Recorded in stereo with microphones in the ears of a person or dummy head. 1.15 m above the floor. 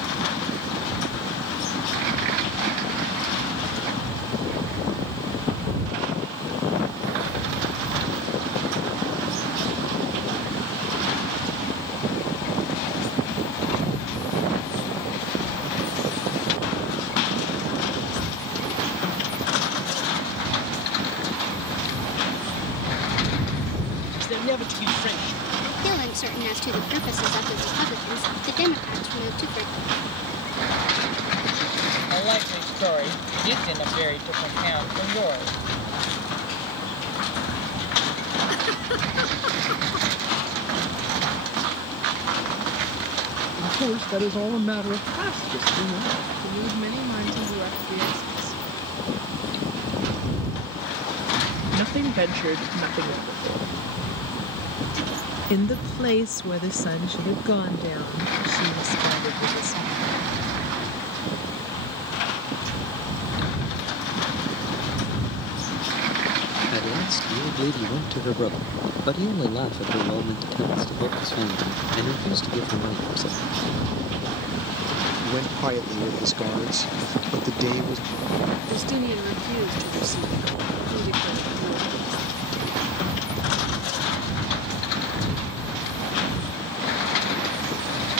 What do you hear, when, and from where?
24.2 s a man speaking: 50° left (ahead or behind)
25.8 s a woman speaking: 60° left (ahead or behind)
32.1 s a woman speaking: 45° left (ahead or behind)
38.5 s a giggle: 65° left (ahead or behind)
43.6 s a man speaking: centre (ahead or behind)
46.4 s a woman speaking: 55° right (ahead or behind)
51.7 s a woman speaking: 55° right (ahead or behind)
55.5 s a woman speaking: 60° left (ahead or behind)
66.7 s a man speaking: 30° left (ahead or behind)
75.2 s a man speaking: 15° right (ahead or behind)
78.7 s a woman speaking: 75° right (ahead or behind)